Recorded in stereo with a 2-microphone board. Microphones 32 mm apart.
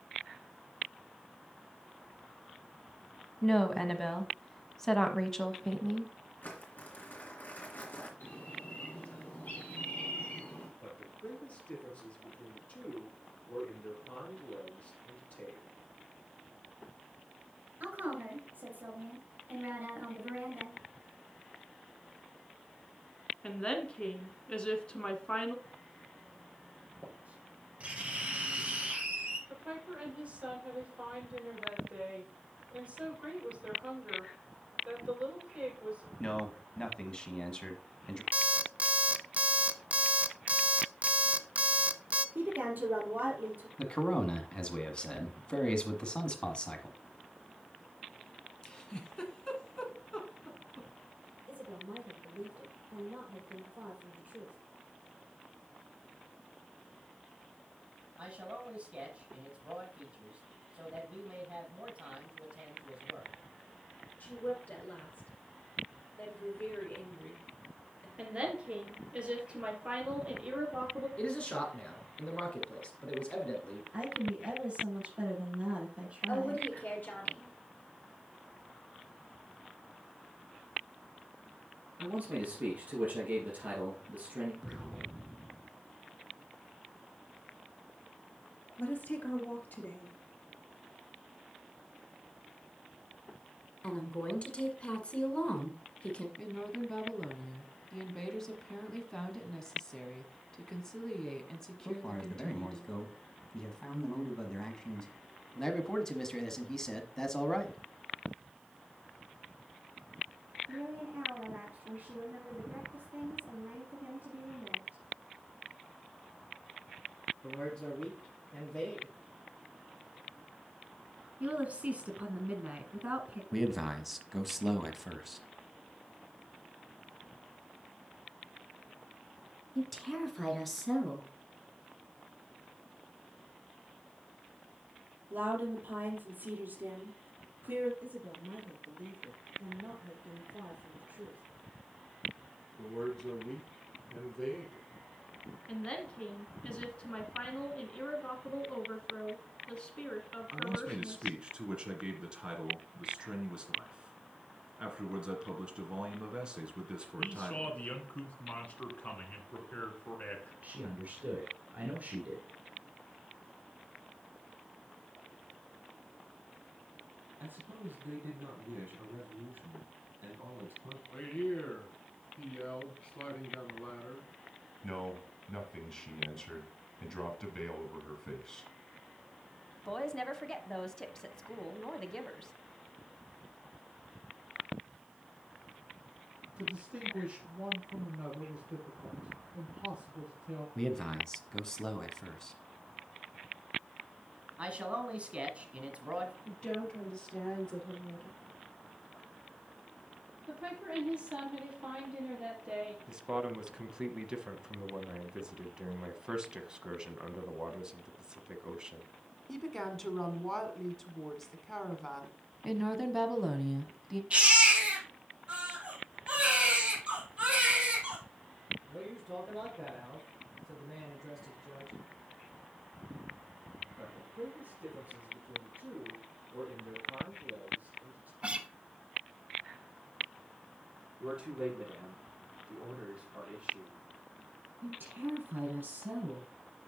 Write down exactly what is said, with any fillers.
"No, Annabelle," said Aunt Rachel faintly. But the greatest differences between the two were in their hind legs and tail. "I'll call her," said Sylvia, and ran out on the veranda. And then came, as if to my final... The piper and his son had a fine dinner that day, and so great was their hunger that the little pig was... "No, nothing," she answered, and... He began to run wildly to... The corona, as we have said, varies with the sunspot cycle. Isabel might have believed it, and not have been far from the truth. "I shall always sketch in its broad features, so that we may have more time to attend to his work." She wept at last, then grew very angry. And then came, as if to my final and irrevocable... "It is a shop now, in the marketplace, but it was evidently..." "I can be ever so much better than that if I try." "Oh, what do you care, Johnny?" I once made a speech to which I gave the title, The Strength... "Let us take our walk today." "And I'm going to take Patsy along. He can..." In northern Babylonia, the invaders apparently found it necessary to conciliate and secure the contingent. So far as the Barrymores go, we have found the motive of their actions. When I reported to Mister Edison, he said, that's all right. Nearly an hour elapsed when she remembered the breakfast things and rang for him to be removed. "The words are weak and vague." "You will have ceased upon the midnight without pity." "We advise, go slow at first." "You terrified us so." Loud in the pines and cedars dim, clear as Isabel might have believed it, and not have been far from the truth. "The words are weak and vague." And then came, as if to my final and irrevocable overthrow, the spirit of perverseness. I once made a speech to which I gave the title, The Strenuous Life. Afterwards I published a volume of essays with this for a time. "We saw the uncouth monster coming and prepared for action." She understood. I know she did. I suppose they did not wish a revolution and all its consequences. "Wait here," he yelled, sliding down the ladder. "No, nothing," she answered, and dropped a veil over her face. "Boys never forget those tips at school, nor the givers." To distinguish one from another was difficult, impossible to tell. "We advise, go slow at first." "I shall only sketch in its broad..." "You don't understand," said her mother. The piper and his son had a fine dinner that day. This bottom was completely different from the one I had visited during my first excursion under the waters of the Pacific Ocean. He began to run wildly towards the caravan. In northern Babylonia, the... "No use talking like that, Al," said the man addressed as judge. But the greatest differences between the two were in their hind legs and teeth. "You are too late, madame. The orders are issued." "You terrified us so."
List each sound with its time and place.
3.4 s a woman speaking: 10° left (ahead or behind), 1.1 m
6.4 s crumpling: 55° left (ahead or behind), 3 m
8.2 s a bird: 60° left (ahead or behind), 3.5 m
10.8 s a man speaking: 45° left (ahead or behind), 4 m
17.8 s a woman speaking: 65° right (ahead or behind), 3.5 m
23.4 s a woman speaking: 30° left (ahead or behind), 1.7 m
25.6 s writing: 40° right (ahead or behind), 5.5 m
29.5 s a woman speaking: 35° right (ahead or behind), 6.5 m
36.2 s a man speaking: 25° left (ahead or behind), 1.3 m
38.3 s an alarm clock: 45° right (ahead or behind), 0.6 m
42.4 s a woman speaking: 65° right (ahead or behind), 5 m
43.8 s a man speaking: 30° left (ahead or behind), 1.5 m
48.6 s a giggle: 20° left (ahead or behind), 2.0 m
51.5 s a woman speaking: 55° right (ahead or behind), 5.5 m
58.2 s a man speaking: 35° right (ahead or behind), 7 m
64.2 s a woman speaking: 55° left (ahead or behind), 4 m
68.2 s a woman speaking: 35° right (ahead or behind), 4 m
71.2 s a man speaking: 35° left (ahead or behind), 3 m
73.9 s a woman speaking: 35° right (ahead or behind), 6 m
76.3 s a woman speaking: 55° left (ahead or behind), 4 m
82.0 s a man speaking: 50° right (ahead or behind), 4 m
84.6 s an explosion: 15° right (ahead or behind), 1.7 m
88.8 s a woman speaking: 65° left (ahead or behind), 2.5 m
93.8 s a woman speaking: 35° left (ahead or behind), 1.9 m
96.4 s a woman speaking: 15° left (ahead or behind), 1.9 m
101.8 s a man speaking: 20° left (ahead or behind), 1.5 m
105.5 s a man speaking: 15° left (ahead or behind), 1.3 m
110.7 s a woman speaking: 60° right (ahead or behind), 2.5 m
117.4 s a man speaking: 25° left (ahead or behind), 4 m
121.4 s a woman speaking: 45° right (ahead or behind), 2.5 m
123.5 s a man speaking: 5° right (ahead or behind), 1.0 m
129.8 s a woman speaking: 5° left (ahead or behind), 3 m
135.3 s a woman speaking: 65° right (ahead or behind), 3.5 m
138.0 s a woman speaking: 55° right (ahead or behind), 3.5 m
142.8 s a man speaking: 15° left (ahead or behind), 4 m
145.7 s a woman speaking: 30° left (ahead or behind), 2.5 m
150.5 s a man speaking: 30° right (ahead or behind), 2 m
157.2 s a man speaking: 50° left (ahead or behind), 2 m
160.6 s a man speaking: 55° right (ahead or behind), 2.0 m
167.4 s a man speaking: 75° right (ahead or behind), 5 m
171.1 s a man speaking: 40° left (ahead or behind), 2.0 m
174.8 s a man speaking: 15° left (ahead or behind), 2 m
179.8 s a woman speaking: 15° left (ahead or behind), 1.1 m
186.6 s a man speaking: 35° right (ahead or behind), 5.5 m
190.8 s a man speaking: 15° left (ahead or behind), 1.3 m
194.6 s a man speaking: 40° right (ahead or behind), 1.9 m
196.4 s a woman speaking: 30° left (ahead or behind), 3.5 m
200.5 s a woman speaking: 35° right (ahead or behind), 4 m
203.1 s a man speaking: 25° right (ahead or behind), 1.1 m
209.5 s a woman speaking: 10° left (ahead or behind), 1.5 m
212.6 s a woman speaking: 5° right (ahead or behind), 1.1 m
214.3 s a baby crying: 35° right (ahead or behind), 5.5 m
218.9 s a man speaking: centre (ahead or behind), 4 m
224.0 s a man speaking: 50° right (ahead or behind), 3.5 m
228.4 s a guitar: 35° right (ahead or behind), 0.9 m
231.2 s a man speaking: 30° right (ahead or behind), 6 m
234.8 s a woman speaking: 75° right (ahead or behind), 5 m